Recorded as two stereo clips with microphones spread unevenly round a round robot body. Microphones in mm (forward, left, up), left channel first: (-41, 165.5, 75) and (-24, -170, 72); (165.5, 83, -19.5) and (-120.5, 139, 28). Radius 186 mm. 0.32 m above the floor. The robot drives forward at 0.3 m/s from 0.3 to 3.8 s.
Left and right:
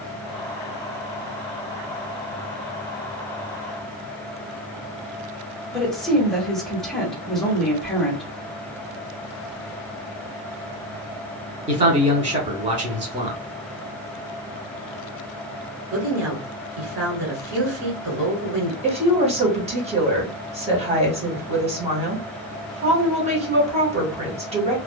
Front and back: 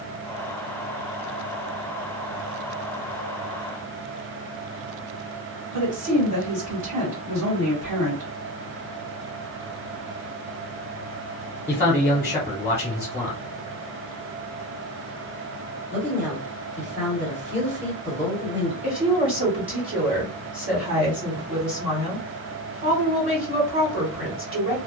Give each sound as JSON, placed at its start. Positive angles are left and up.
{"t": 5.7, "sound": "a woman speaking", "azimuth_deg": 180, "distance_m": 1.5}
{"t": 11.7, "sound": "a man speaking", "azimuth_deg": -40, "distance_m": 0.8}
{"t": 15.9, "sound": "a woman speaking", "azimuth_deg": -100, "distance_m": 1.6}
{"t": 18.8, "sound": "a woman speaking", "azimuth_deg": -120, "distance_m": 1.3}